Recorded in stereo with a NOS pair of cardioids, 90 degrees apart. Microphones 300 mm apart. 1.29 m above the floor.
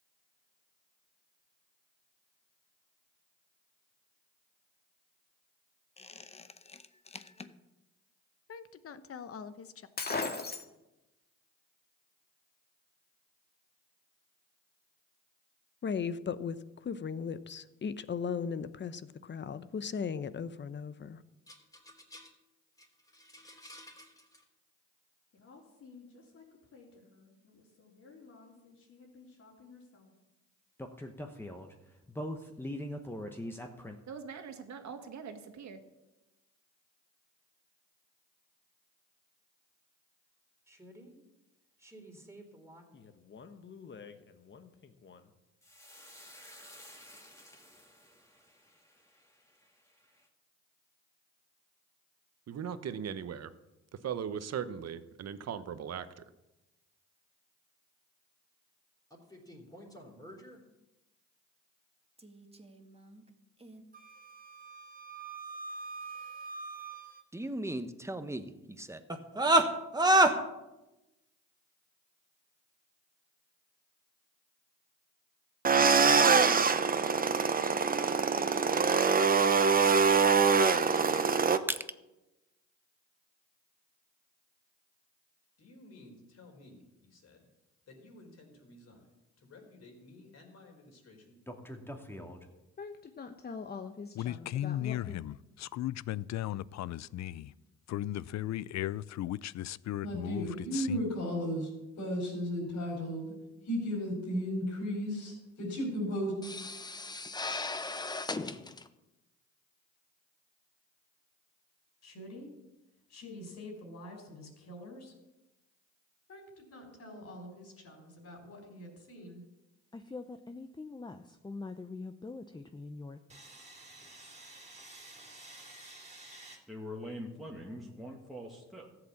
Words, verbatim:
Frank did not tell all of his children. Brave, but with quivering lips, each alone in the press of the crowd, was saying it over and over. It all seemed just like a play to her. It was so very long since she had been shopping herself. Doctor Duffield, both leading authorities at Prince. Those manners have not altogether disappeared. Should he? Should he save the lock? He had one blue leg and one pink one. We were not getting anywhere. The fellow was certainly an incomparable actor. Up fifteen points on a merger? D J Monk in. Do you mean to tell me, he said. Ah! Ah! Ah! Tell me, he said, that you intend to resign, to repudiate me and my administration. Doctor Duffield. Frank did not tell all of his. When it came near him, Scrooge bent down upon his knee, for in the very air through which this spirit My moved, dear, it seemed. You recall those verses entitled, "He giveth the increase," that you composed. Should he? Should he save the lives of his killers? Frank did not tell all of his chums about what he had seen. I feel that anything less will neither rehabilitate me in your... They were Lane Fleming's one false step.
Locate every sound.
6.0 s a squeak: 20° left, 0.8 m
8.5 s a woman speaking: 50° left, 1.1 m
10.0 s breaking glass: 30° left, 1.7 m
15.8 s a woman speaking: 35° left, 0.9 m
21.5 s a rattle: 10° left, 3.5 m
25.3 s a woman speaking: 50° left, 4 m
30.8 s a man speaking: 5° left, 1.1 m
34.1 s a woman speaking: 65° right, 1.9 m
40.7 s a woman speaking: 10° right, 3.5 m
42.9 s a man speaking: 40° left, 1.1 m
45.6 s frying: 10° left, 2.5 m
52.5 s a man speaking: 55° right, 1.0 m
59.1 s a man speaking: 10° left, 3.5 m
62.2 s a woman speaking: 20° right, 2 m
63.9 s a flute: 30° right, 1.6 m
67.3 s a man speaking: 10° right, 1.0 m
69.1 s a scream: 15° right, 1.3 m
75.7 s a drill: 30° right, 0.9 m
81.7 s crushing: 5° right, 0.6 m
85.6 s a man speaking: 60° left, 4 m
91.5 s a man speaking: 5° left, 2.5 m
92.8 s a woman speaking: 30° left, 1.0 m
94.2 s a man speaking: 65° left, 0.5 m
100.0 s a woman speaking: 65° left, 5.5 m
106.4 s a pop: 15° left, 0.8 m
112.0 s a woman speaking: 60° left, 5 m
116.3 s a woman speaking: 50° left, 4.5 m
119.9 s a woman speaking: 15° left, 0.7 m
123.3 s sawing: 25° right, 3.5 m
126.7 s a man speaking: straight ahead, 2 m